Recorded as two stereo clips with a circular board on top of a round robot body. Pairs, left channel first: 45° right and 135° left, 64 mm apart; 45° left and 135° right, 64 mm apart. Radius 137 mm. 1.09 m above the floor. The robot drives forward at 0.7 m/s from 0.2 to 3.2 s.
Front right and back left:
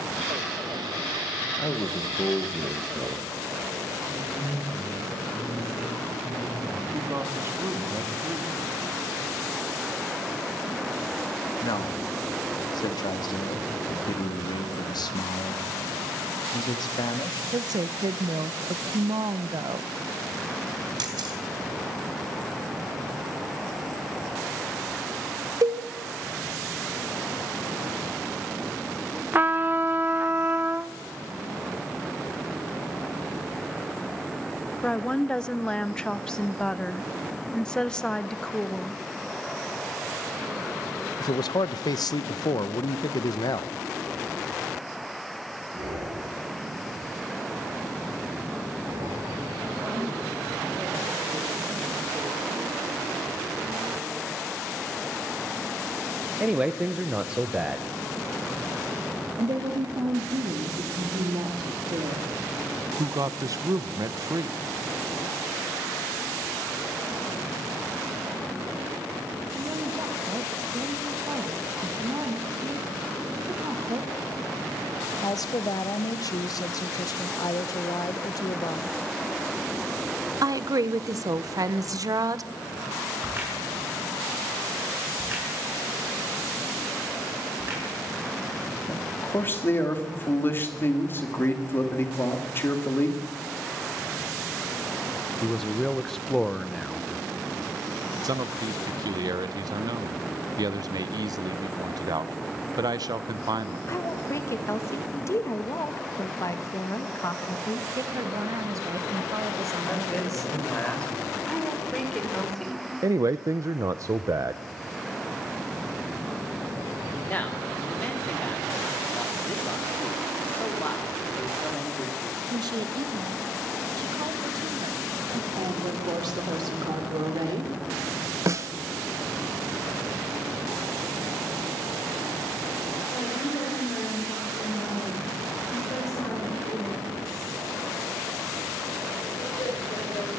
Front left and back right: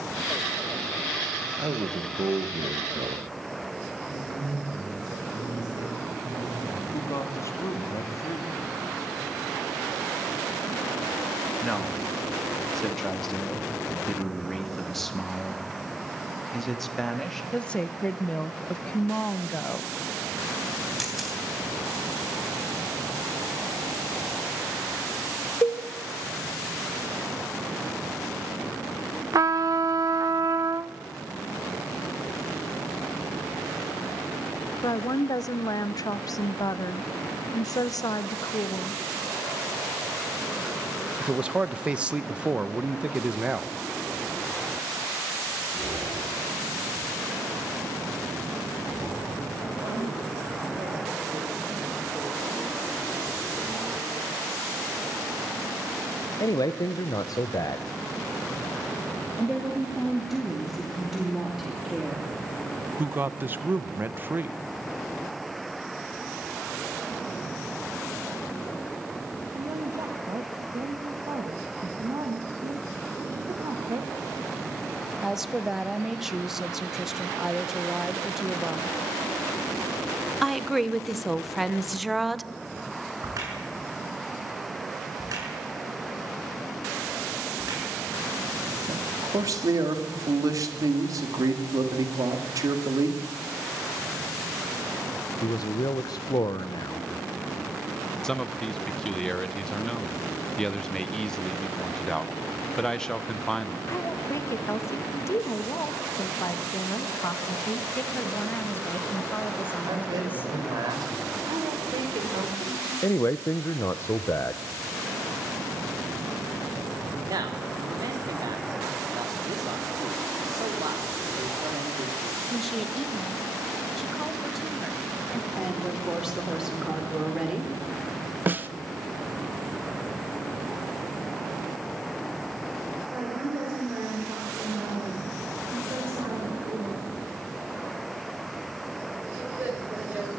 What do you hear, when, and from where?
1.6 s a man speaking: 95° right, 1.5 m; by 3.3 s 130° right, 2.0 m
4.1 s a man speaking: 125° right, 8 m
6.9 s a woman speaking: 85° left, 3 m
11.6 s a man speaking: 40° right, 1.8 m
17.5 s a woman speaking: 120° left, 0.6 m
21.0 s a camera shutter: 135° left, 3.5 m
25.6 s a cowbell: 105° left, 1.9 m
29.3 s a trumpet: 165° right, 0.7 m
34.8 s a woman speaking: 30° left, 0.8 m
41.2 s a man speaking: 60° right, 0.7 m
45.7 s breathing: 150° left, 6.5 m
49.8 s a woman speaking: 170° right, 6.5 m
56.4 s a man speaking: 60° left, 0.9 m
59.4 s a woman speaking: 140° left, 2.5 m
63.0 s a woman speaking: 165° left, 0.9 m
69.5 s a woman speaking: straight behind, 1.9 m
75.2 s a woman speaking: 50° right, 1.0 m
80.4 s a woman speaking: 135° left, 1.1 m
83.2 s a crack: 170° right, 8 m
88.9 s a man speaking: 100° right, 2.5 m
95.4 s a man speaking: 40° left, 0.9 m
98.2 s a man speaking: 125° left, 0.8 m
103.9 s a woman speaking: straight ahead, 2.0 m
108.0 s a woman speaking: 105° left, 1.5 m
109.8 s a man speaking: 120° right, 5 m
111.5 s a woman speaking: 130° right, 5 m
113.0 s a man speaking: 95° left, 0.5 m
117.3 s a man speaking: 110° right, 3 m
122.5 s a woman speaking: 135° left, 1.6 m
125.5 s a woman speaking: 145° left, 4 m
128.5 s a snare drum: 170° left, 1.0 m
133.1 s a woman speaking: 85° right, 6 m
139.3 s a woman speaking: 70° right, 7 m